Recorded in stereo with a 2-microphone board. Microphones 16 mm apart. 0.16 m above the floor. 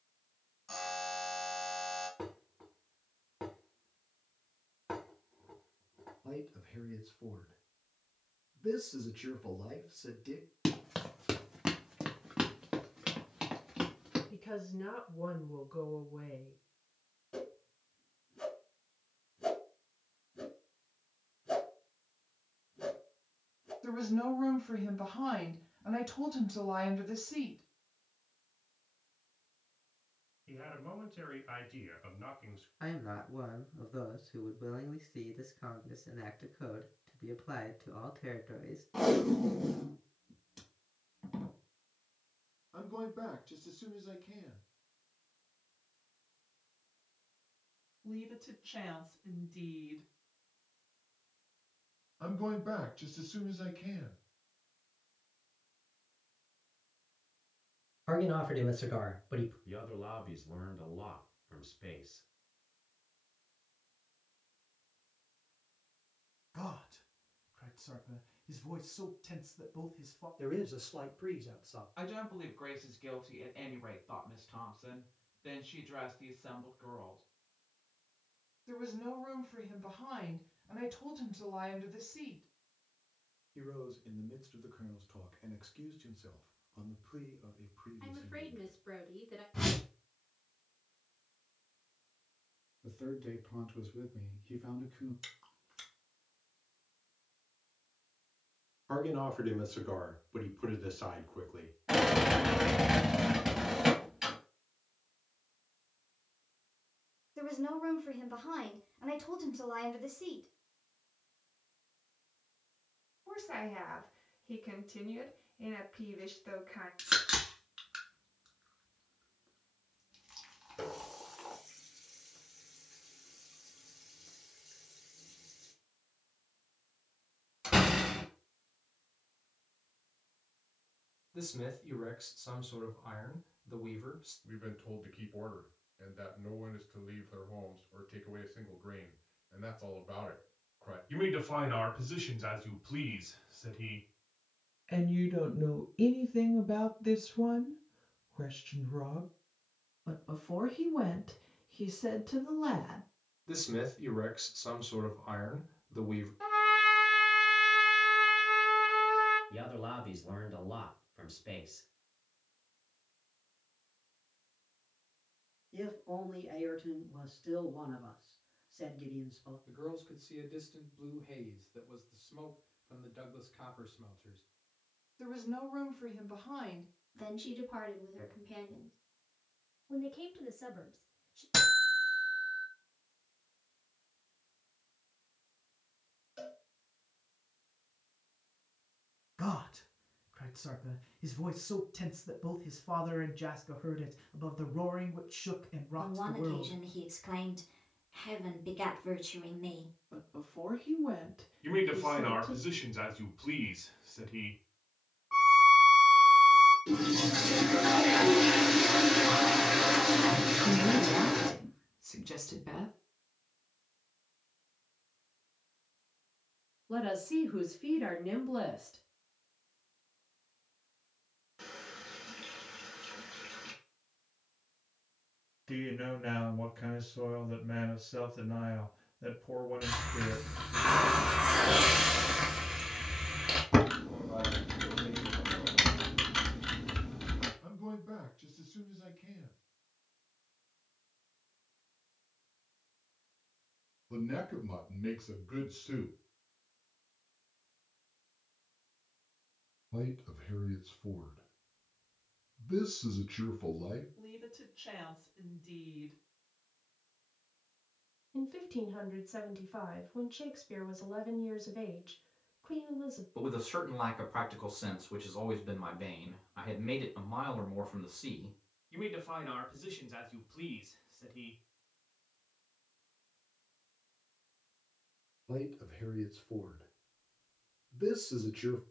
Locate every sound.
0.7 s a buzzer: 15° left (ahead or behind), 1.3 m
2.2 s dishes clattering: centre (ahead or behind), 1.0 m
6.2 s a man speaking: 25° right (ahead or behind), 1.6 m
10.7 s running footsteps: 10° left (ahead or behind), 0.7 m; by 14.2 s 70° right (ahead or behind), 1.6 m
14.3 s a woman speaking: 25° left (ahead or behind), 1.2 m
17.3 s a whoosh: 50° left (ahead or behind), 0.6 m
23.8 s a woman speaking: 30° right (ahead or behind), 1.7 m
30.5 s a man speaking: 25° right (ahead or behind), 1.6 m
32.8 s a man speaking: 25° left (ahead or behind), 1.2 m
38.9 s tape being pulled: 15° right (ahead or behind), 1.2 m
42.7 s a man speaking: 10° right (ahead or behind), 1.4 m
48.0 s a woman speaking: 35° right (ahead or behind), 2.5 m
52.2 s a man speaking: 45° right (ahead or behind), 2 m
58.1 s a man speaking: 20° left (ahead or behind), 1.1 m
59.6 s a man speaking: 15° left (ahead or behind), 1.0 m
66.5 s a man speaking: 20° left (ahead or behind), 1.0 m
70.4 s a man speaking: 35° right (ahead or behind), 2 m
72.0 s a woman speaking: 30° right (ahead or behind), 1.7 m
78.7 s a woman speaking: 55° right (ahead or behind), 2.5 m
83.5 s a man speaking: 20° right (ahead or behind), 1.1 m
88.0 s a woman speaking: 15° right (ahead or behind), 1.5 m
89.5 s a whoosh: 10° left (ahead or behind), 1.3 m
92.8 s a man speaking: 25° right (ahead or behind), 1.7 m
95.2 s chewing: 40° right (ahead or behind), 0.9 m
98.9 s a man speaking: 35° right (ahead or behind), 1.2 m
101.9 s a rattle: 30° right (ahead or behind), 1.5 m
107.4 s a woman speaking: 25° right (ahead or behind), 1.3 m
113.3 s a woman speaking: 15° right (ahead or behind), 1.7 m
117.0 s a crack: 45° right (ahead or behind), 1.0 m
120.8 s a running tap: 20° right (ahead or behind), 1.7 m
127.6 s a door slam: 65° right (ahead or behind), 2 m
131.3 s a man speaking: centre (ahead or behind), 1.2 m
134.4 s a man speaking: 35° right (ahead or behind), 1.6 m
141.1 s a man speaking: 50° right (ahead or behind), 2.5 m
144.9 s a woman speaking: 20° left (ahead or behind), 1.5 m
150.1 s a woman speaking: 10° left (ahead or behind), 1.1 m
153.5 s a man speaking: 20° right (ahead or behind), 1.0 m
156.4 s a trumpet: 10° right (ahead or behind), 0.8 m
159.5 s a man speaking: 35° right (ahead or behind), 1.9 m
165.7 s a man speaking: 20° right (ahead or behind), 1.5 m
169.7 s a man speaking: 20° right (ahead or behind), 1.4 m
175.2 s a woman speaking: 30° right (ahead or behind), 1.7 m
177.2 s a woman speaking: 25° right (ahead or behind), 2 m
179.9 s a woman speaking: 20° left (ahead or behind), 1.3 m
181.5 s a buzzer: 15° right (ahead or behind), 0.9 m
186.4 s a cowbell: 60° right (ahead or behind), 2.5 m
189.4 s a man speaking: 25° left (ahead or behind), 1.1 m
196.0 s a woman speaking: 30° right (ahead or behind), 1.3 m
200.1 s a woman speaking: 25° right (ahead or behind), 1.6 m
201.6 s a man speaking: 10° right (ahead or behind), 1.0 m
205.3 s a violin: 5° right (ahead or behind), 0.6 m
206.9 s a toilet flushing: 40° right (ahead or behind), 2 m
210.5 s a woman speaking: 10° left (ahead or behind), 1.1 m
216.9 s a woman speaking: 35° right (ahead or behind), 1.3 m
221.6 s a running tap: 30° right (ahead or behind), 1.1 m
225.7 s a man speaking: 20° right (ahead or behind), 2.5 m
229.8 s a hiss: 60° right (ahead or behind), 1.2 m
233.7 s typing on a keyboard: 15° left (ahead or behind), 0.7 m
237.6 s a man speaking: 55° right (ahead or behind), 2.5 m
244.1 s a man speaking: 10° right (ahead or behind), 1.0 m
249.9 s a man speaking: 15° left (ahead or behind), 1.2 m
254.2 s a woman speaking: 50° right (ahead or behind), 2 m
258.3 s a woman speaking: 10° left (ahead or behind), 1.1 m
263.4 s a man speaking: 35° right (ahead or behind), 1.5 m
268.9 s a man speaking: 10° right (ahead or behind), 1.1 m
275.5 s a man speaking: 40° right (ahead or behind), 1.9 m